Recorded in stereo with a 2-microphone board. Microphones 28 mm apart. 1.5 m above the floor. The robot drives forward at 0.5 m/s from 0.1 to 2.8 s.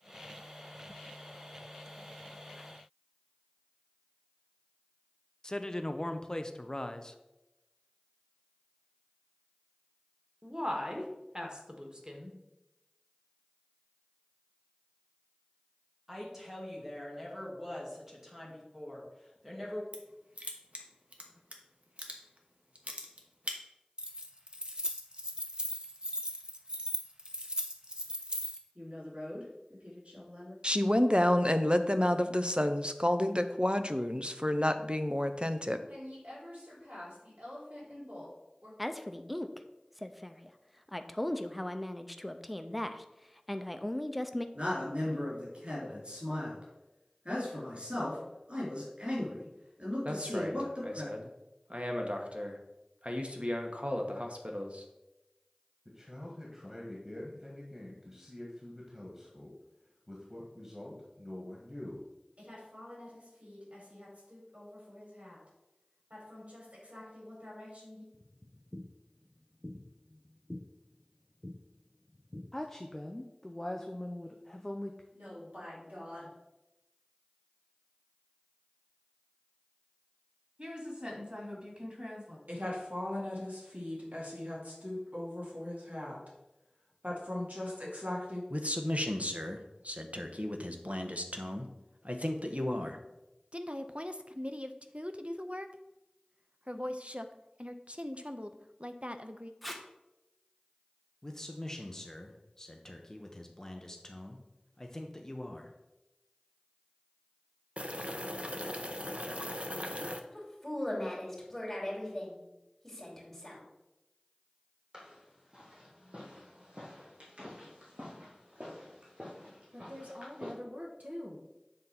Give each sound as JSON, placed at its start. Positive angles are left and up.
{"t": 5.4, "sound": "a man speaking", "side_deg": 30, "distance_m": 0.6}
{"t": 10.4, "sound": "a woman speaking", "side_deg": -35, "distance_m": 1.3}
{"t": 16.1, "sound": "a woman speaking", "side_deg": -10, "distance_m": 2.0}
{"t": 19.9, "sound": "crushing", "side_deg": -55, "distance_m": 1.0}
{"t": 24.0, "sound": "keys jangling", "side_deg": -40, "distance_m": 0.8}
{"t": 28.8, "sound": "a woman speaking", "side_deg": -55, "distance_m": 4.0}
{"t": 30.6, "sound": "a woman speaking", "side_deg": -40, "distance_m": 0.5}
{"t": 35.9, "sound": "a woman speaking", "side_deg": -85, "distance_m": 4.5}
{"t": 38.8, "sound": "a woman speaking", "side_deg": -5, "distance_m": 0.5}
{"t": 44.5, "sound": "a man speaking", "side_deg": -50, "distance_m": 3.5}
{"t": 50.0, "sound": "a man speaking", "side_deg": -55, "distance_m": 1.1}
{"t": 55.9, "sound": "a man speaking", "side_deg": -25, "distance_m": 1.4}
{"t": 62.4, "sound": "a woman speaking", "side_deg": -65, "distance_m": 4.5}
{"t": 68.1, "sound": "footsteps", "side_deg": 5, "distance_m": 1.5}
{"t": 72.5, "sound": "a woman speaking", "side_deg": 15, "distance_m": 0.6}
{"t": 75.1, "sound": "a woman speaking", "side_deg": -65, "distance_m": 3.0}
{"t": 80.6, "sound": "a woman speaking", "side_deg": -45, "distance_m": 2.5}
{"t": 82.5, "sound": "a woman speaking", "side_deg": -80, "distance_m": 2.0}
{"t": 88.5, "sound": "a man speaking", "side_deg": -60, "distance_m": 0.8}
{"t": 93.5, "sound": "a woman speaking", "side_deg": -50, "distance_m": 0.6}
{"t": 99.6, "sound": "tape being pulled", "side_deg": 0, "distance_m": 0.8}
{"t": 101.2, "sound": "a man speaking", "side_deg": 25, "distance_m": 0.8}
{"t": 107.8, "sound": "boiling", "side_deg": -55, "distance_m": 0.6}
{"t": 110.3, "sound": "a woman speaking", "side_deg": 10, "distance_m": 3.0}
{"t": 114.9, "sound": "footsteps", "side_deg": -30, "distance_m": 3.0}
{"t": 119.7, "sound": "a woman speaking", "side_deg": -75, "distance_m": 1.1}